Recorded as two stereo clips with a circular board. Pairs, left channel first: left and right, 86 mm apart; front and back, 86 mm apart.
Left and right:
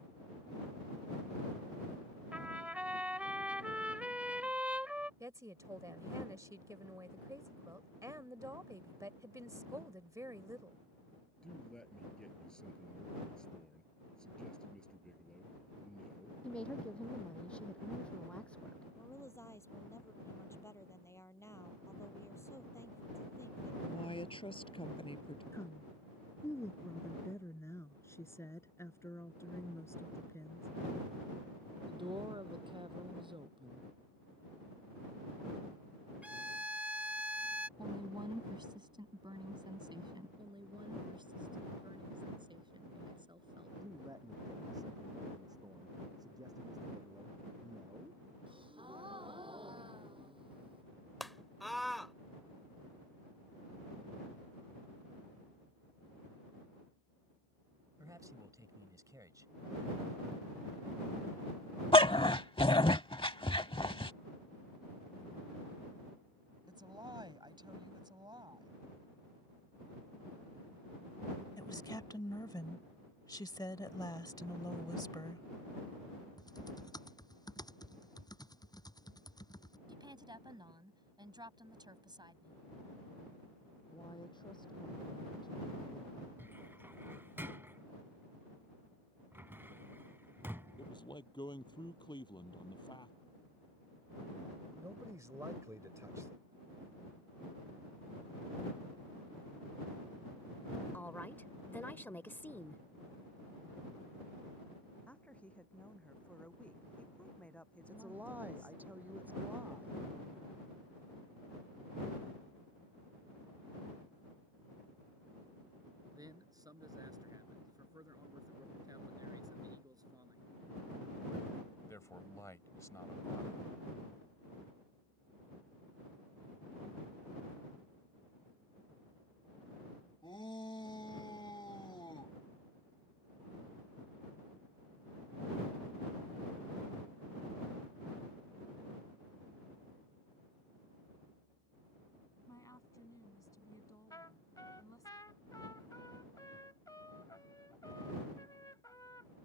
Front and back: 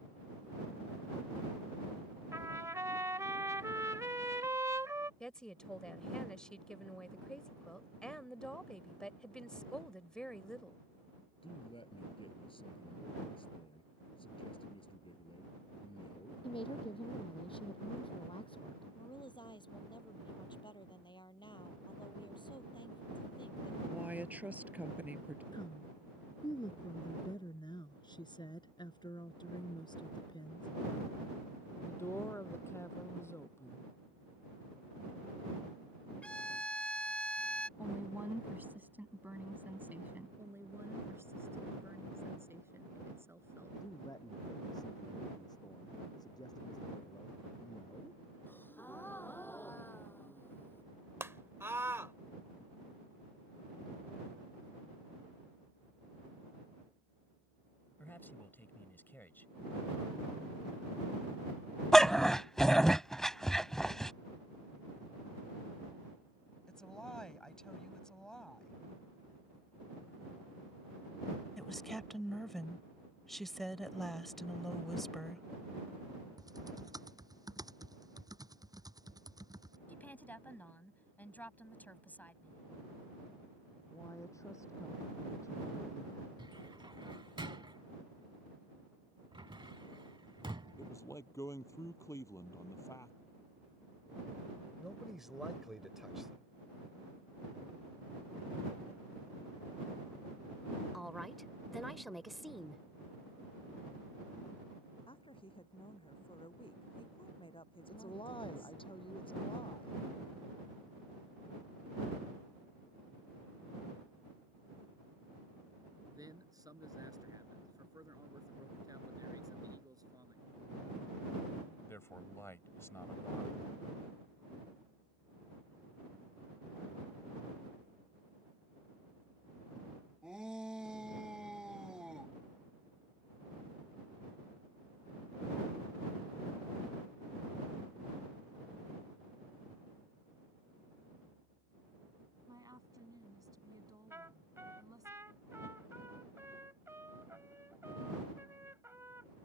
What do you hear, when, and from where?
2.3 s a trumpet: 155° right
5.2 s a woman speaking: 75° right
11.4 s a man speaking: 10° left
16.4 s a woman speaking: 10° left
18.9 s a woman speaking: 30° left
23.9 s a woman speaking: 105° left
25.5 s a woman speaking: 30° left
31.9 s a woman speaking: 65° right
36.2 s a violin: 50° right
37.8 s a woman speaking: 115° right
40.4 s a woman speaking: 120° right
43.8 s a man speaking: 45° right
48.5 s a gasp: 70° right
51.2 s a scream: straight behind
58.0 s a man speaking: 60° right
61.9 s a dog barking: 85° left
66.7 s a woman speaking: 80° right
71.6 s a woman speaking: 85° left
76.4 s typing on a keyboard: 135° left
79.9 s a woman speaking: 70° right
83.9 s a woman speaking: 55° left
86.4 s a cupboard door: 155° right
90.8 s a man speaking: 55° left
94.8 s a man speaking: 95° right
100.9 s a woman speaking: 90° left
105.1 s a woman speaking: 15° left
107.9 s a woman speaking: 20° right
116.1 s a man speaking: 135° right
121.9 s a man speaking: 45° left
130.2 s a shout: 100° left
142.5 s a woman speaking: 135° left
144.1 s a trumpet: 125° left